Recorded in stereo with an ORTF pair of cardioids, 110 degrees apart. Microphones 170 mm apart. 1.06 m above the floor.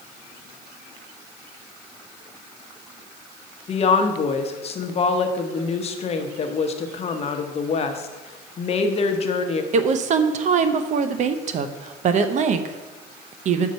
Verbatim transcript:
The envoys, symbolic of the new strength that was to come out of the west, made their journey. It was some time before the bait took, but at length, even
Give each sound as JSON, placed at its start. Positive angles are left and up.
{"t": 3.7, "sound": "a woman speaking", "azimuth_deg": 40, "distance_m": 0.9}
{"t": 9.7, "sound": "a woman speaking", "azimuth_deg": -50, "distance_m": 0.7}